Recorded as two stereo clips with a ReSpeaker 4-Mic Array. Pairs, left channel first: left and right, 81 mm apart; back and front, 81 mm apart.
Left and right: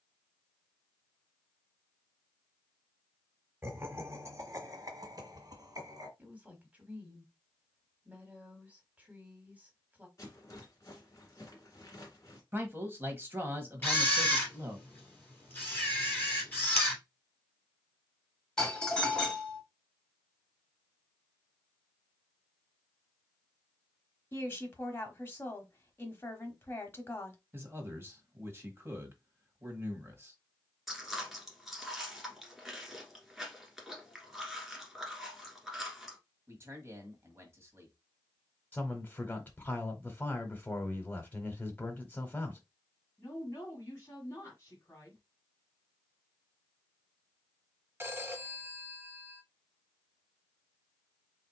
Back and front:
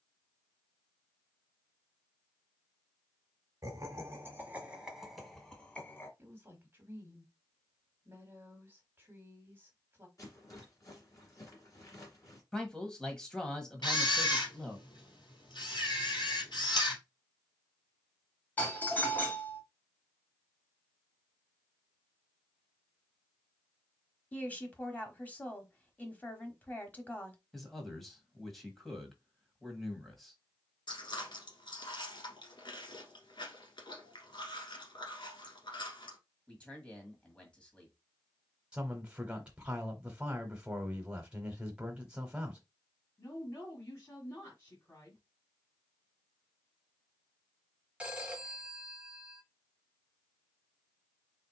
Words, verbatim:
It was like a dream. Meadows, trees, flowers. Trifles like straws upon the surface below. Here she poured out her soul in fervent prayer to God. His others, which he could, were numerous. We turned in and went to sleep. Someone forgot to pile up the fire before we left, and it has burnt itself out. No, no, you shall not, she cried.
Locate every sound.
3.6 s laughter: 35° right, 1.6 m; by 6.1 s 115° right, 1.7 m
6.2 s a woman speaking: 35° right, 1.5 m
10.2 s a rattle: 135° left, 2 m
12.5 s a man speaking: 110° right, 1.3 m
13.8 s a camera shutter: 155° left, 2.5 m
18.6 s a doorbell: 155° left, 1.4 m
24.3 s a woman speaking: 125° left, 1.2 m
27.5 s a man speaking: 95° right, 1.4 m
30.9 s chewing: 175° right, 1.5 m
36.5 s a man speaking: 115° right, 1.7 m
38.7 s a man speaking: 60° left, 1.0 m
43.2 s a woman speaking: 135° left, 1.6 m
48.0 s a phone ringing: 65° right, 1.0 m